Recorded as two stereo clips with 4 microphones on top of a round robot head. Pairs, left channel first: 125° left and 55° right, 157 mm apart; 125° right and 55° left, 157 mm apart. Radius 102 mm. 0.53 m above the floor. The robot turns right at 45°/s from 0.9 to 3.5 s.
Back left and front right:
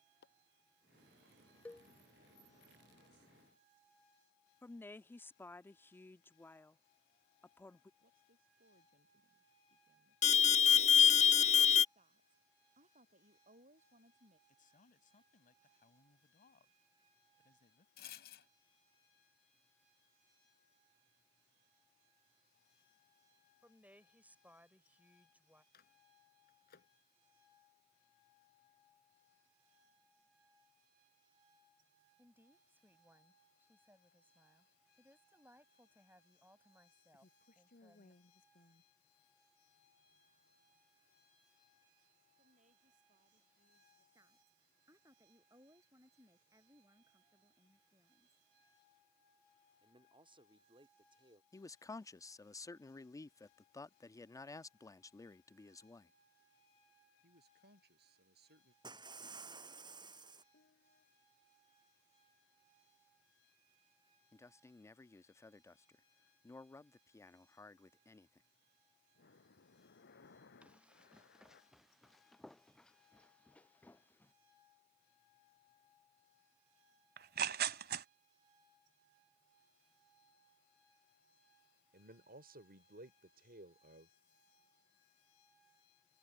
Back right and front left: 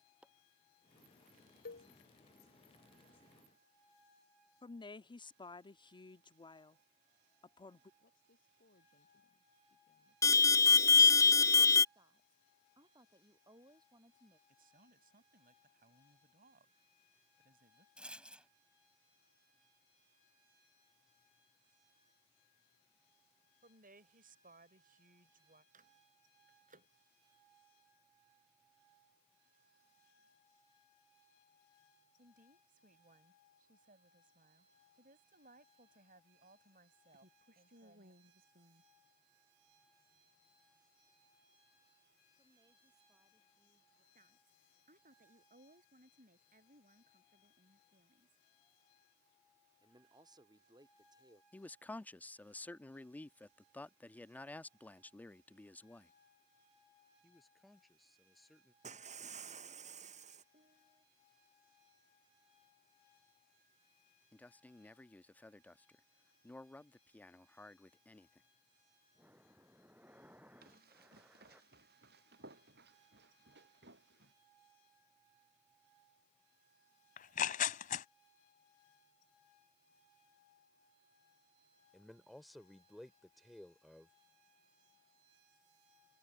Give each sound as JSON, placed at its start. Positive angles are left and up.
{"t": 0.2, "sound": "chopping", "azimuth_deg": 140}
{"t": 1.6, "sound": "a cowbell", "azimuth_deg": -155}
{"t": 4.6, "sound": "a woman speaking", "azimuth_deg": -165}
{"t": 8.0, "sound": "a woman speaking", "azimuth_deg": -90}
{"t": 10.2, "sound": "an alarm", "azimuth_deg": 165}
{"t": 11.9, "sound": "a woman speaking", "azimuth_deg": -10}
{"t": 14.5, "sound": "a man speaking", "azimuth_deg": 85}
{"t": 18.0, "sound": "a rattle", "azimuth_deg": 140}
{"t": 23.6, "sound": "a woman speaking", "azimuth_deg": 25}
{"t": 25.7, "sound": "a microwave", "azimuth_deg": 95}
{"t": 32.2, "sound": "a woman speaking", "azimuth_deg": 20}
{"t": 37.1, "sound": "a woman speaking", "azimuth_deg": 85}
{"t": 42.4, "sound": "a woman speaking", "azimuth_deg": -10}
{"t": 44.1, "sound": "a woman speaking", "azimuth_deg": 15}
{"t": 49.8, "sound": "a man speaking", "azimuth_deg": -5}
{"t": 51.5, "sound": "a man speaking", "azimuth_deg": 165}
{"t": 57.2, "sound": "a man speaking", "azimuth_deg": -35}
{"t": 58.8, "sound": "breaking glass", "azimuth_deg": 10}
{"t": 60.5, "sound": "a piano", "azimuth_deg": 105}
{"t": 64.3, "sound": "a man speaking", "azimuth_deg": 170}
{"t": 69.2, "sound": "breathing", "azimuth_deg": 135}
{"t": 70.6, "sound": "running footsteps", "azimuth_deg": 25}
{"t": 77.2, "sound": "tearing paper", "azimuth_deg": -80}
{"t": 81.9, "sound": "a man speaking", "azimuth_deg": -35}